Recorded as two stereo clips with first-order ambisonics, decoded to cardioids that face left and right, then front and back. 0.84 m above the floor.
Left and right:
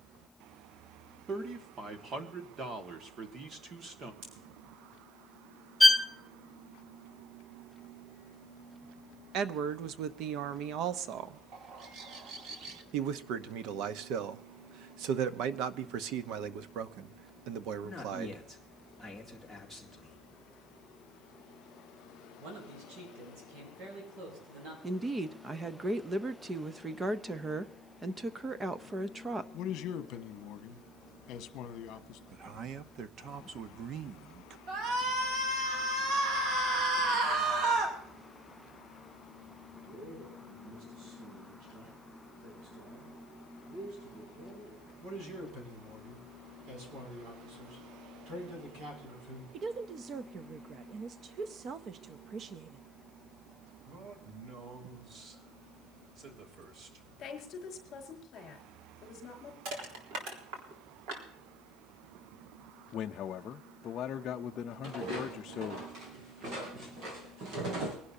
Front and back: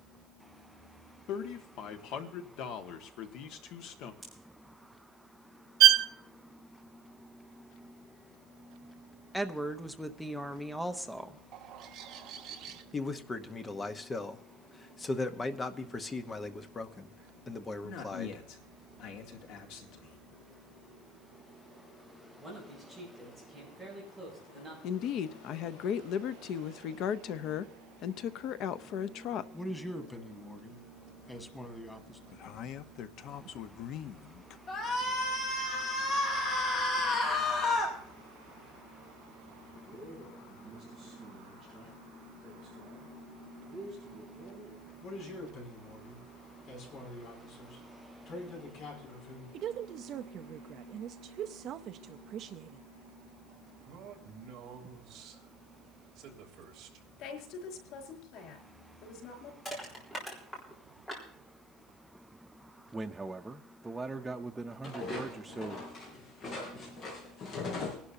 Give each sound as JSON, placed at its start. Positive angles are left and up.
{"t": 1.3, "sound": "a man speaking", "azimuth_deg": -30, "distance_m": 1.6}
{"t": 4.2, "sound": "a pop", "azimuth_deg": -80, "distance_m": 6.0}
{"t": 5.8, "sound": "a violin", "azimuth_deg": 180, "distance_m": 0.6}
{"t": 9.3, "sound": "a woman speaking", "azimuth_deg": -90, "distance_m": 0.7}
{"t": 11.5, "sound": "a bird", "azimuth_deg": -135, "distance_m": 1.3}
{"t": 12.9, "sound": "a man speaking", "azimuth_deg": -70, "distance_m": 0.8}
{"t": 17.8, "sound": "a man speaking", "azimuth_deg": -10, "distance_m": 2.5}
{"t": 22.4, "sound": "a man speaking", "azimuth_deg": -80, "distance_m": 8.0}
{"t": 24.8, "sound": "a woman speaking", "azimuth_deg": -20, "distance_m": 0.6}
{"t": 29.5, "sound": "a man speaking", "azimuth_deg": 80, "distance_m": 1.1}
{"t": 32.3, "sound": "a man speaking", "azimuth_deg": -40, "distance_m": 0.8}
{"t": 34.7, "sound": "a shout", "azimuth_deg": -55, "distance_m": 2.5}
{"t": 39.8, "sound": "a man speaking", "azimuth_deg": -85, "distance_m": 7.5}
{"t": 45.0, "sound": "a man speaking", "azimuth_deg": -45, "distance_m": 6.0}
{"t": 49.5, "sound": "a woman speaking", "azimuth_deg": -140, "distance_m": 0.5}
{"t": 53.9, "sound": "a man speaking", "azimuth_deg": -135, "distance_m": 3.0}
{"t": 57.2, "sound": "a woman speaking", "azimuth_deg": 30, "distance_m": 4.5}
{"t": 59.6, "sound": "crushing", "azimuth_deg": -75, "distance_m": 4.0}
{"t": 62.9, "sound": "a man speaking", "azimuth_deg": 105, "distance_m": 0.5}
{"t": 64.8, "sound": "footsteps", "azimuth_deg": -55, "distance_m": 7.0}